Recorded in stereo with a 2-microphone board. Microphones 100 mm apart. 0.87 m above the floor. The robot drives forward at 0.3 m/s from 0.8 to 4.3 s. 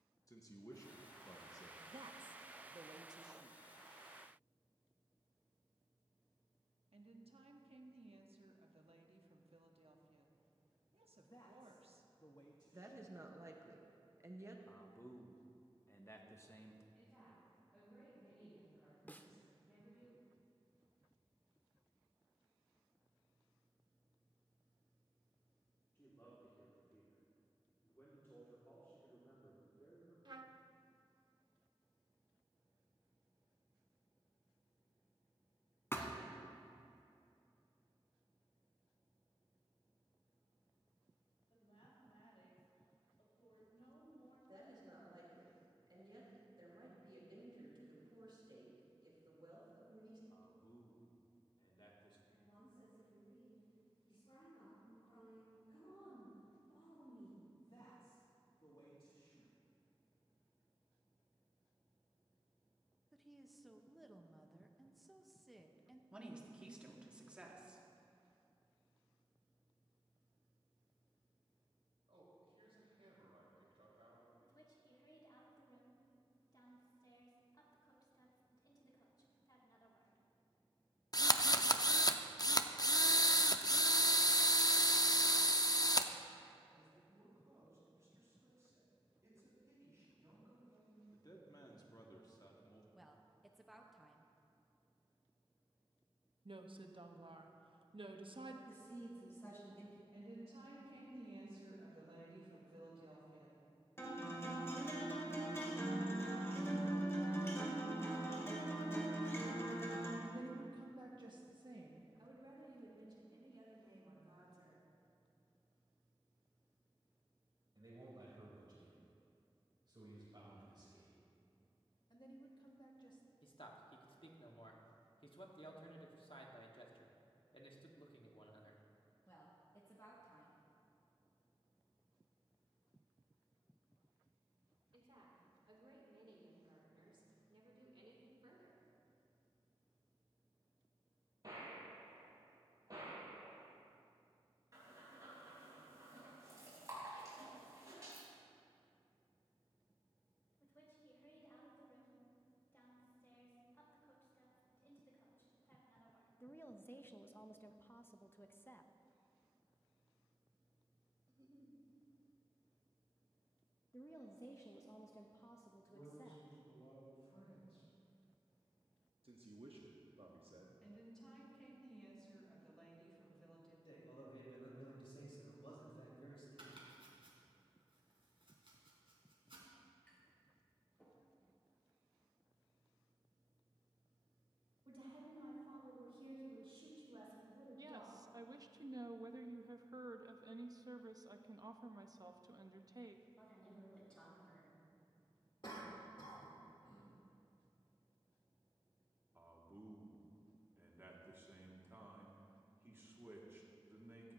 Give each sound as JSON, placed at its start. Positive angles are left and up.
{"t": 0.3, "sound": "a man speaking", "side_deg": 35, "distance_m": 1.1}
{"t": 1.8, "sound": "a man speaking", "side_deg": -55, "distance_m": 0.8}
{"t": 6.9, "sound": "a woman speaking", "side_deg": -75, "distance_m": 1.0}
{"t": 11.2, "sound": "a man speaking", "side_deg": 40, "distance_m": 0.9}
{"t": 12.7, "sound": "a woman speaking", "side_deg": -30, "distance_m": 0.9}
{"t": 14.7, "sound": "a man speaking", "side_deg": 30, "distance_m": 1.1}
{"t": 16.9, "sound": "a woman speaking", "side_deg": 5, "distance_m": 5.0}
{"t": 19.1, "sound": "a snare drum", "side_deg": 15, "distance_m": 0.6}
{"t": 25.9, "sound": "a man speaking", "side_deg": 25, "distance_m": 2.0}
{"t": 30.2, "sound": "a trumpet", "side_deg": -45, "distance_m": 0.6}
{"t": 35.9, "sound": "a thud", "side_deg": 25, "distance_m": 1.2}
{"t": 41.5, "sound": "a woman speaking", "side_deg": 80, "distance_m": 4.5}
{"t": 44.5, "sound": "a woman speaking", "side_deg": -50, "distance_m": 3.0}
{"t": 50.3, "sound": "a man speaking", "side_deg": 55, "distance_m": 2.5}
{"t": 52.3, "sound": "a woman speaking", "side_deg": 65, "distance_m": 5.0}
{"t": 57.6, "sound": "a man speaking", "side_deg": 55, "distance_m": 2.0}
{"t": 63.1, "sound": "a woman speaking", "side_deg": 0, "distance_m": 0.8}
{"t": 66.1, "sound": "a woman speaking", "side_deg": -10, "distance_m": 1.6}
{"t": 72.1, "sound": "a man speaking", "side_deg": -75, "distance_m": 4.0}
{"t": 74.4, "sound": "a woman speaking", "side_deg": 40, "distance_m": 2.5}
{"t": 81.1, "sound": "a drill", "side_deg": 40, "distance_m": 0.5}
{"t": 86.7, "sound": "a man speaking", "side_deg": -30, "distance_m": 5.5}
{"t": 91.1, "sound": "a man speaking", "side_deg": 40, "distance_m": 1.7}
{"t": 93.0, "sound": "a woman speaking", "side_deg": 0, "distance_m": 0.8}
{"t": 96.5, "sound": "a woman speaking", "side_deg": -55, "distance_m": 1.0}
{"t": 98.7, "sound": "a woman speaking", "side_deg": 25, "distance_m": 2.5}
{"t": 100.1, "sound": "a woman speaking", "side_deg": -85, "distance_m": 3.5}
{"t": 104.0, "sound": "a guitar", "side_deg": 25, "distance_m": 2.0}
{"t": 110.2, "sound": "a woman speaking", "side_deg": -50, "distance_m": 1.3}
{"t": 112.2, "sound": "a woman speaking", "side_deg": -45, "distance_m": 3.0}
{"t": 117.8, "sound": "a man speaking", "side_deg": -45, "distance_m": 3.5}
{"t": 122.1, "sound": "a woman speaking", "side_deg": 50, "distance_m": 1.6}
{"t": 123.4, "sound": "a man speaking", "side_deg": 60, "distance_m": 1.5}
{"t": 129.3, "sound": "a woman speaking", "side_deg": 30, "distance_m": 1.7}
{"t": 134.9, "sound": "a woman speaking", "side_deg": -55, "distance_m": 3.0}
{"t": 141.4, "sound": "a gunshot", "side_deg": -40, "distance_m": 5.0}
{"t": 144.7, "sound": "breathing", "side_deg": -35, "distance_m": 4.0}
{"t": 150.6, "sound": "a woman speaking", "side_deg": 25, "distance_m": 4.0}
{"t": 156.4, "sound": "a woman speaking", "side_deg": 20, "distance_m": 0.6}
{"t": 161.3, "sound": "a giggle", "side_deg": -35, "distance_m": 1.8}
{"t": 163.9, "sound": "a woman speaking", "side_deg": 30, "distance_m": 0.8}
{"t": 165.9, "sound": "a man speaking", "side_deg": 85, "distance_m": 5.5}
{"t": 169.2, "sound": "a man speaking", "side_deg": -70, "distance_m": 1.0}
{"t": 170.8, "sound": "a woman speaking", "side_deg": 5, "distance_m": 4.5}
{"t": 173.8, "sound": "a man speaking", "side_deg": 60, "distance_m": 4.0}
{"t": 176.6, "sound": "chopping", "side_deg": -60, "distance_m": 3.0}
{"t": 180.1, "sound": "tapping", "side_deg": 15, "distance_m": 5.5}
{"t": 184.8, "sound": "a woman speaking", "side_deg": -65, "distance_m": 4.0}
{"t": 187.8, "sound": "a woman speaking", "side_deg": -40, "distance_m": 0.7}
{"t": 193.4, "sound": "a woman speaking", "side_deg": 10, "distance_m": 5.0}
{"t": 195.6, "sound": "a cough", "side_deg": 50, "distance_m": 3.0}
{"t": 199.3, "sound": "a man speaking", "side_deg": -25, "distance_m": 2.0}